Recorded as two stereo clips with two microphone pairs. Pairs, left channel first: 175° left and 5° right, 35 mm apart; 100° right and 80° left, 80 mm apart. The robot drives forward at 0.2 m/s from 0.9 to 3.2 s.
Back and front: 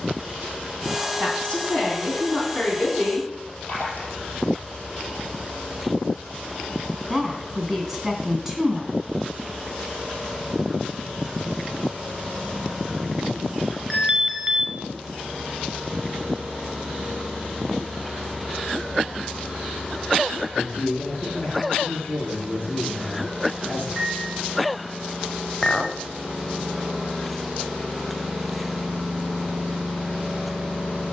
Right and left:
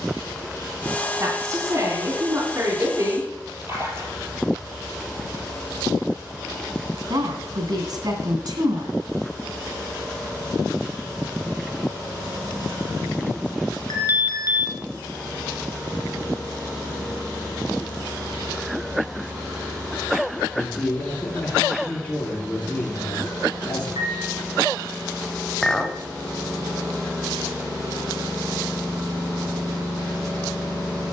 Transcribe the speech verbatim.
That's okay. This is not very busy. That would be expecting too much.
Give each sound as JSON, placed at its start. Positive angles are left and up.
{"t": 1.2, "sound": "a woman speaking", "azimuth_deg": 115, "distance_m": 2.5}
{"t": 3.7, "sound": "a splash", "azimuth_deg": 135, "distance_m": 3.0}
{"t": 7.1, "sound": "a woman speaking", "azimuth_deg": 90, "distance_m": 2.0}
{"t": 13.9, "sound": "an alarm", "azimuth_deg": -85, "distance_m": 1.8}
{"t": 20.6, "sound": "a man speaking", "azimuth_deg": -160, "distance_m": 2.0}
{"t": 23.9, "sound": "a piano", "azimuth_deg": 90, "distance_m": 5.5}
{"t": 25.6, "sound": "a clink", "azimuth_deg": -150, "distance_m": 0.6}